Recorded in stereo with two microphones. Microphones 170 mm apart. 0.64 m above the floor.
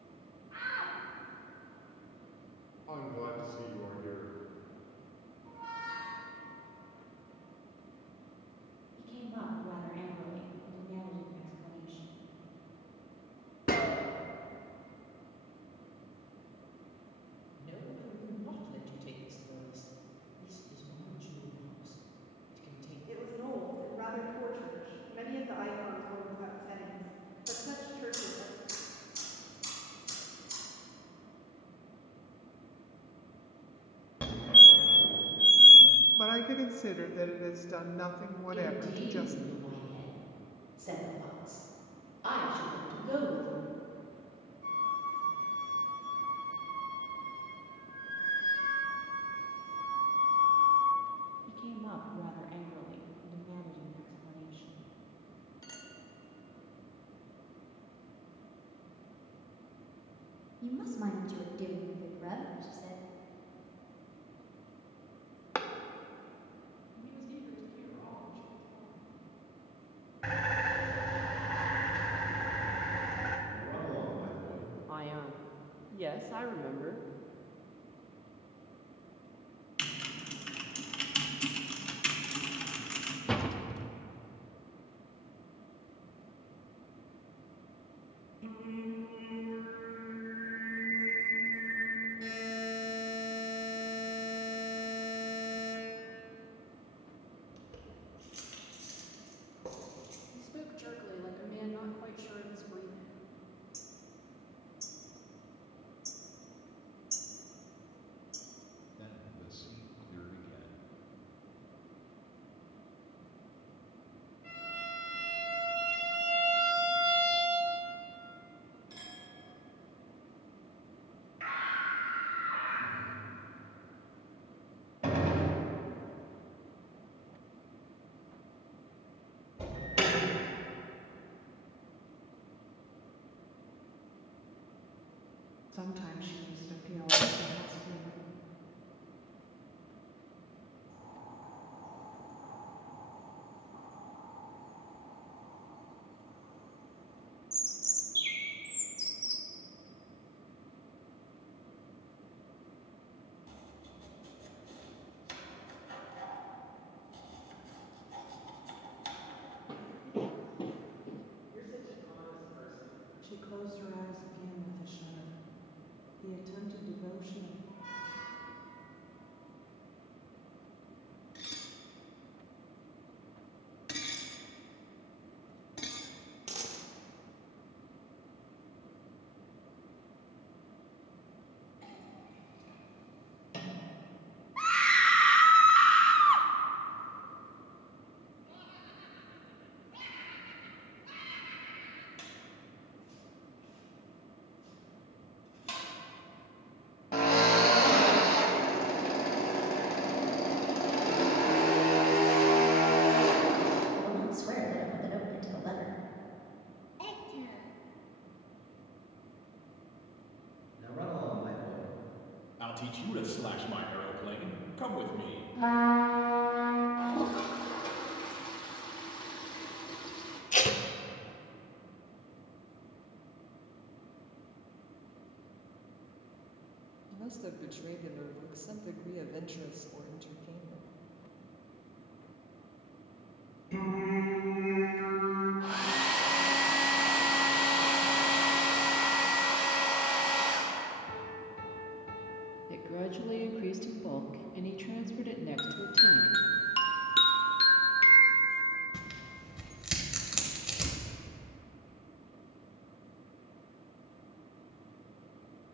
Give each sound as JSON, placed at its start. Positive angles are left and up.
{"t": 0.5, "sound": "a shout", "side_deg": -25, "distance_m": 2.5}
{"t": 2.9, "sound": "a man speaking", "side_deg": 50, "distance_m": 1.4}
{"t": 5.5, "sound": "a squeak", "side_deg": -25, "distance_m": 1.8}
{"t": 9.0, "sound": "a woman speaking", "side_deg": -45, "distance_m": 3.0}
{"t": 13.7, "sound": "a gunshot", "side_deg": 55, "distance_m": 0.7}
{"t": 17.6, "sound": "a woman speaking", "side_deg": 40, "distance_m": 2.0}
{"t": 23.1, "sound": "a woman speaking", "side_deg": -45, "distance_m": 1.3}
{"t": 27.5, "sound": "ticking", "side_deg": -55, "distance_m": 3.5}
{"t": 34.2, "sound": "a fire alarm", "side_deg": 10, "distance_m": 1.7}
{"t": 36.2, "sound": "a woman speaking", "side_deg": 15, "distance_m": 0.6}
{"t": 38.5, "sound": "a woman speaking", "side_deg": -50, "distance_m": 3.0}
{"t": 44.6, "sound": "a flute", "side_deg": 55, "distance_m": 4.0}
{"t": 51.5, "sound": "a woman speaking", "side_deg": -30, "distance_m": 0.8}
{"t": 55.6, "sound": "a clink", "side_deg": 20, "distance_m": 0.9}
{"t": 60.6, "sound": "a woman speaking", "side_deg": -20, "distance_m": 1.3}
{"t": 65.5, "sound": "a clap", "side_deg": 15, "distance_m": 0.7}
{"t": 67.0, "sound": "a woman speaking", "side_deg": 80, "distance_m": 3.5}
{"t": 70.2, "sound": "a bird", "side_deg": 5, "distance_m": 1.4}
{"t": 73.5, "sound": "a man speaking", "side_deg": -65, "distance_m": 3.5}
{"t": 74.9, "sound": "a man speaking", "side_deg": -10, "distance_m": 0.7}
{"t": 79.8, "sound": "typing on a keyboard", "side_deg": 5, "distance_m": 0.9}
{"t": 83.3, "sound": "a door slam", "side_deg": 5, "distance_m": 0.6}
{"t": 88.4, "sound": "singing", "side_deg": -45, "distance_m": 1.0}
{"t": 92.2, "sound": "a buzzer", "side_deg": -20, "distance_m": 3.0}
{"t": 97.5, "sound": "keys jangling", "side_deg": -70, "distance_m": 1.7}
{"t": 100.3, "sound": "a woman speaking", "side_deg": 20, "distance_m": 1.4}
{"t": 103.7, "sound": "hammering", "side_deg": -15, "distance_m": 1.2}
{"t": 109.0, "sound": "a man speaking", "side_deg": 25, "distance_m": 0.9}
{"t": 114.4, "sound": "a violin", "side_deg": -80, "distance_m": 3.5}
{"t": 118.9, "sound": "a clink", "side_deg": -20, "distance_m": 2.5}
{"t": 121.4, "sound": "a scream", "side_deg": -45, "distance_m": 1.9}
{"t": 125.0, "sound": "a gunshot", "side_deg": -45, "distance_m": 1.4}
{"t": 129.6, "sound": "an alarm", "side_deg": -40, "distance_m": 2.5}
{"t": 135.7, "sound": "a woman speaking", "side_deg": -10, "distance_m": 1.1}
{"t": 137.1, "sound": "tape being pulled", "side_deg": 5, "distance_m": 0.6}
{"t": 140.9, "sound": "boiling", "side_deg": -55, "distance_m": 3.5}
{"t": 147.5, "sound": "a bird", "side_deg": 15, "distance_m": 0.7}
{"t": 153.5, "sound": "chopping", "side_deg": -60, "distance_m": 1.3}
{"t": 159.7, "sound": "footsteps", "side_deg": -25, "distance_m": 1.0}
{"t": 161.5, "sound": "a woman speaking", "side_deg": -25, "distance_m": 2.0}
{"t": 163.2, "sound": "a woman speaking", "side_deg": 25, "distance_m": 0.9}
{"t": 167.7, "sound": "a squeak", "side_deg": 40, "distance_m": 1.5}
{"t": 171.3, "sound": "dishes clattering", "side_deg": 70, "distance_m": 0.6}
{"t": 176.5, "sound": "a dropped coin", "side_deg": -40, "distance_m": 0.8}
{"t": 181.8, "sound": "a clink", "side_deg": 55, "distance_m": 1.9}
{"t": 184.6, "sound": "a scream", "side_deg": 5, "distance_m": 0.8}
{"t": 188.5, "sound": "laughter", "side_deg": -50, "distance_m": 3.0}
{"t": 192.2, "sound": "a squeak", "side_deg": 40, "distance_m": 2.5}
{"t": 197.1, "sound": "a drill", "side_deg": 60, "distance_m": 1.4}
{"t": 204.0, "sound": "a woman speaking", "side_deg": -20, "distance_m": 2.5}
{"t": 207.0, "sound": "a child speaking", "side_deg": 35, "distance_m": 0.7}
{"t": 210.8, "sound": "a man speaking", "side_deg": -70, "distance_m": 3.0}
{"t": 212.6, "sound": "a man speaking", "side_deg": 30, "distance_m": 1.2}
{"t": 215.6, "sound": "a trumpet", "side_deg": 25, "distance_m": 1.1}
{"t": 217.0, "sound": "a toilet flushing", "side_deg": 25, "distance_m": 1.0}
{"t": 220.5, "sound": "tape being pulled", "side_deg": 45, "distance_m": 0.5}
{"t": 227.1, "sound": "a woman speaking", "side_deg": -30, "distance_m": 0.7}
{"t": 233.7, "sound": "singing", "side_deg": 60, "distance_m": 2.5}
{"t": 235.6, "sound": "a hair dryer", "side_deg": -10, "distance_m": 2.5}
{"t": 241.1, "sound": "a piano", "side_deg": 70, "distance_m": 1.1}
{"t": 242.7, "sound": "a woman speaking", "side_deg": 45, "distance_m": 0.8}
{"t": 245.6, "sound": "a chime", "side_deg": 35, "distance_m": 0.7}
{"t": 248.9, "sound": "tearing paper", "side_deg": -5, "distance_m": 1.4}